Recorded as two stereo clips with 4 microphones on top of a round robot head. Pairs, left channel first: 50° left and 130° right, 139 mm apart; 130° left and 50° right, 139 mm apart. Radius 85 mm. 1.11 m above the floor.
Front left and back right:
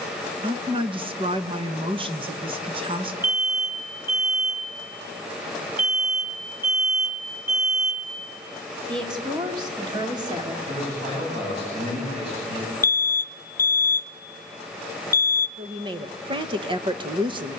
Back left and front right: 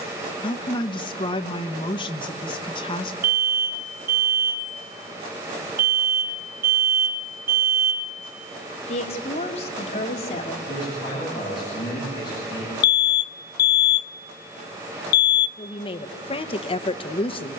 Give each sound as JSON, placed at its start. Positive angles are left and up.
{"t": 0.4, "sound": "a woman speaking", "azimuth_deg": 180, "distance_m": 1.6}
{"t": 3.2, "sound": "an alarm", "azimuth_deg": -55, "distance_m": 3.5}
{"t": 8.9, "sound": "a woman speaking", "azimuth_deg": 175, "distance_m": 2.5}
{"t": 10.7, "sound": "a man speaking", "azimuth_deg": -175, "distance_m": 10.0}
{"t": 12.8, "sound": "an alarm", "azimuth_deg": 125, "distance_m": 0.5}
{"t": 15.6, "sound": "a woman speaking", "azimuth_deg": 180, "distance_m": 1.1}